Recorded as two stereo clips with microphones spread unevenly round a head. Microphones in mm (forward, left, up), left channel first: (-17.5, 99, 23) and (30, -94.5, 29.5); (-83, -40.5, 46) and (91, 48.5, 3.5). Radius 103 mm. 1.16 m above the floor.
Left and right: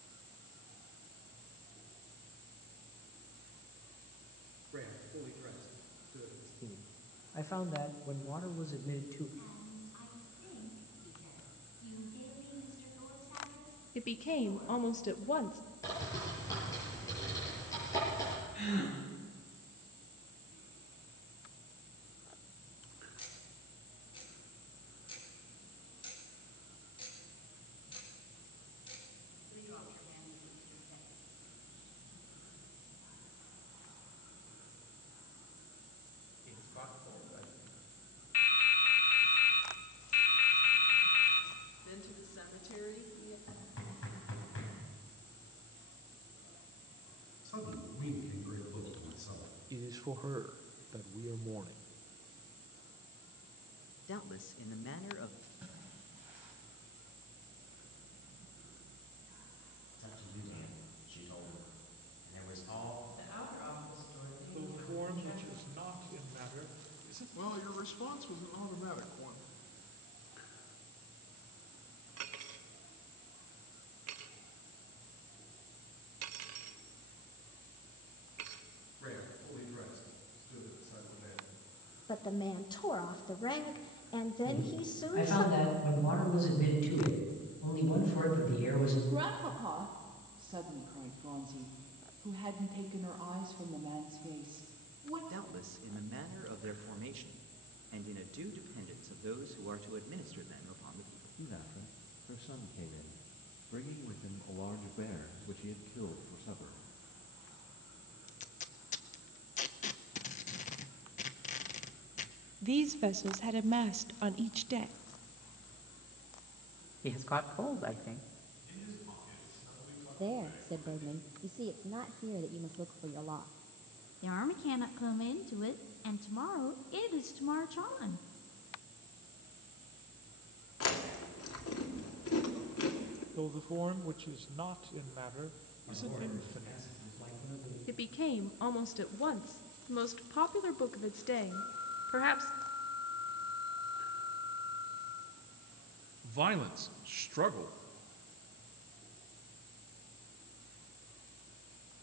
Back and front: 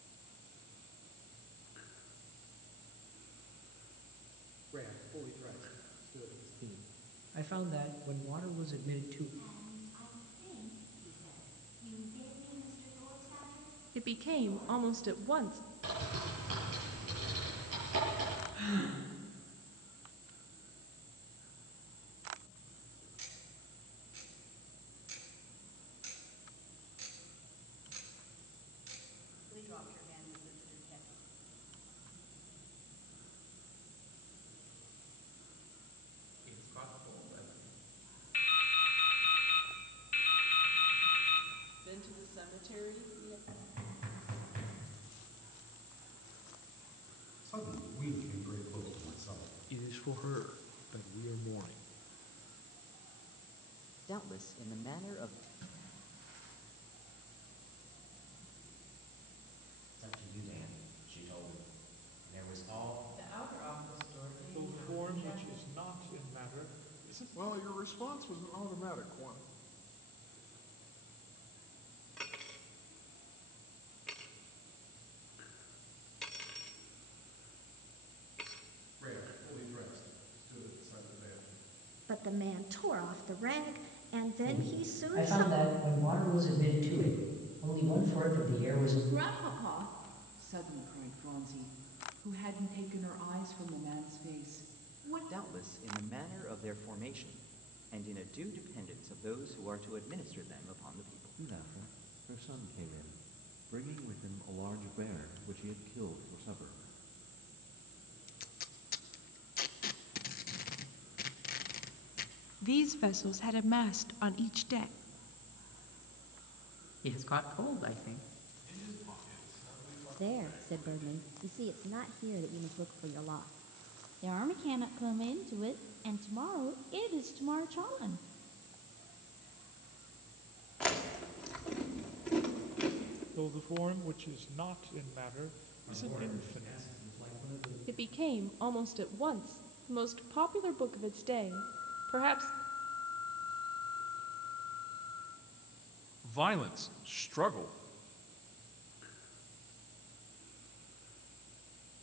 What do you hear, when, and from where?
4.7 s a man speaking: 40° right, 3.5 m
6.6 s a man speaking: 30° left, 1.4 m
9.4 s a woman speaking: 100° left, 9.5 m
13.9 s a woman speaking: 50° left, 1.1 m
15.8 s a bird: 30° left, 9 m
18.5 s a gasp: 45° left, 6 m
23.2 s ticking: 40° left, 4.5 m
29.5 s a woman speaking: 120° left, 6.5 m
36.5 s a man speaking: 60° left, 6 m
38.3 s dripping: 155° left, 1.6 m
41.9 s a woman speaking: 90° left, 3 m
43.5 s knocking: 80° left, 6 m
47.5 s a man speaking: 130° left, 6 m
49.7 s a man speaking: 145° right, 0.9 m
54.1 s a man speaking: 135° left, 1.0 m
55.4 s a splash: 5° left, 7 m
60.0 s a man speaking: 80° left, 7.5 m
63.0 s a woman speaking: 110° left, 7.5 m
64.5 s a man speaking: 30° right, 3.5 m
67.3 s a woman speaking: 125° left, 2 m
72.2 s cutlery clinking: 70° right, 1.5 m
79.0 s a man speaking: 65° left, 9.5 m
82.1 s a woman speaking: 35° left, 1.6 m
84.5 s a man speaking: 100° left, 8.5 m
89.1 s a woman speaking: 10° right, 2.0 m
95.3 s a man speaking: 55° right, 2.0 m
101.4 s a man speaking: 65° left, 1.4 m
108.3 s tape being pulled: 155° left, 0.7 m
112.6 s a woman speaking: 135° right, 0.5 m
117.0 s a man speaking: 175° right, 1.1 m
118.6 s a man speaking: 115° left, 10 m
120.2 s a woman speaking: 5° right, 0.5 m
124.2 s a woman speaking: 85° left, 0.6 m
130.8 s chewing: 120° left, 2.5 m
133.4 s a man speaking: 15° right, 1.0 m
135.9 s a man speaking: 60° left, 6.5 m
137.9 s a woman speaking: 85° left, 0.8 m
141.5 s a flute: 145° left, 1.0 m
146.2 s a man speaking: 50° right, 0.9 m